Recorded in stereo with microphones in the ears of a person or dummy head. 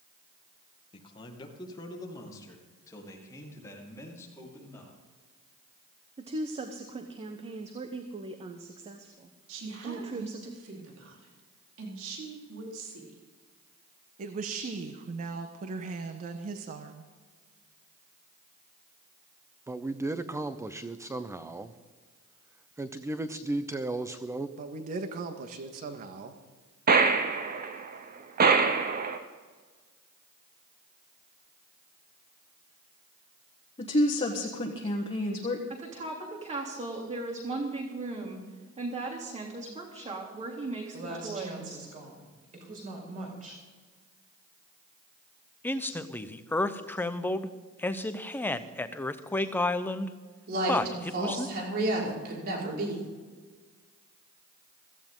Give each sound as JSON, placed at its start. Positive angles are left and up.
{"t": 0.9, "sound": "a man speaking", "side_deg": 30, "distance_m": 1.8}
{"t": 6.2, "sound": "a woman speaking", "side_deg": -35, "distance_m": 1.0}
{"t": 9.5, "sound": "a woman speaking", "side_deg": -80, "distance_m": 4.0}
{"t": 14.2, "sound": "a woman speaking", "side_deg": -45, "distance_m": 1.0}
{"t": 19.7, "sound": "a man speaking", "side_deg": -10, "distance_m": 0.7}
{"t": 24.6, "sound": "a man speaking", "side_deg": -50, "distance_m": 1.5}
{"t": 26.9, "sound": "a gunshot", "side_deg": -50, "distance_m": 1.1}
{"t": 33.8, "sound": "a woman speaking", "side_deg": 35, "distance_m": 1.4}
{"t": 35.7, "sound": "a woman speaking", "side_deg": -35, "distance_m": 3.0}
{"t": 40.9, "sound": "a woman speaking", "side_deg": -40, "distance_m": 5.5}
{"t": 45.6, "sound": "a man speaking", "side_deg": 10, "distance_m": 0.7}
{"t": 50.5, "sound": "a woman speaking", "side_deg": -55, "distance_m": 5.5}